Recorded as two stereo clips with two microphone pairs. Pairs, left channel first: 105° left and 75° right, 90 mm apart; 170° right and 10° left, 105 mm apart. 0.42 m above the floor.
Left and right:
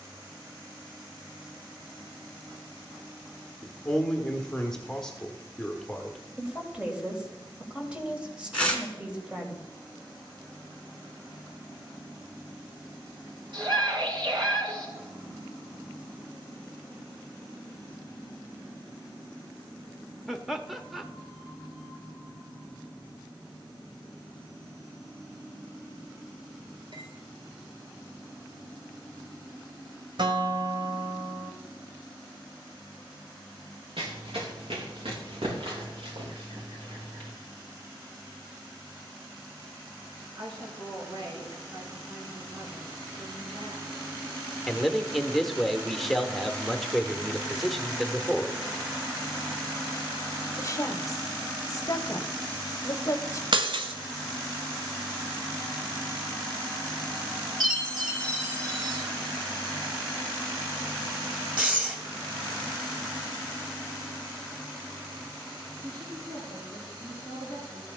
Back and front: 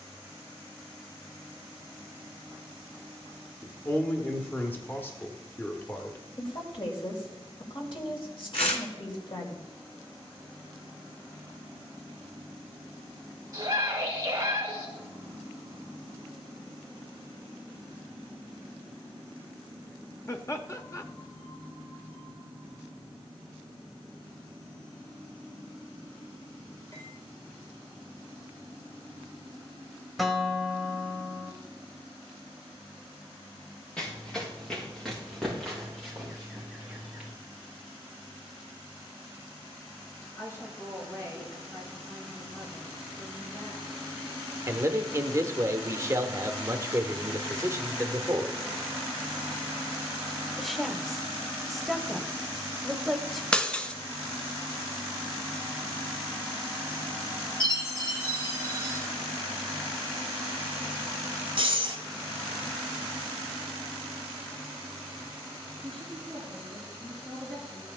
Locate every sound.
3.6 s a man speaking: 175° left, 1.0 m
6.4 s a woman speaking: 150° right, 2.5 m
8.5 s tearing paper: 175° right, 2 m
13.5 s a scream: 45° right, 3.5 m
20.3 s laughter: 160° right, 0.8 m
26.9 s cutlery clinking: 110° right, 5.5 m
30.2 s a guitar: 80° right, 1.2 m
34.0 s running footsteps: 90° right, 3 m; by 37.3 s 80° right, 5.5 m
40.4 s a woman speaking: 110° right, 6 m
44.7 s a man speaking: 15° left, 0.8 m
50.6 s a woman speaking: 100° left, 0.8 m
53.5 s breaking glass: 90° right, 0.8 m
57.6 s a chime: 45° right, 3 m
61.6 s breathing: straight ahead, 1.4 m
65.8 s a woman speaking: 80° right, 5.5 m